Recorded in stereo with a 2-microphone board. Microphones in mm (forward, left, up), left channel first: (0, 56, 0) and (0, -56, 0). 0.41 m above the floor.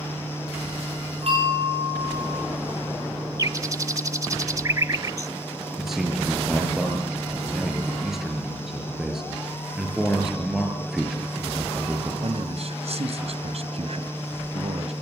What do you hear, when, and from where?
1.2 s a bell: 65° right (ahead or behind), 8 m
3.4 s a bird: 30° right (ahead or behind), 1.0 m
5.8 s a man speaking: 5° right (ahead or behind), 6 m
12.2 s a man speaking: 70° right (ahead or behind), 2 m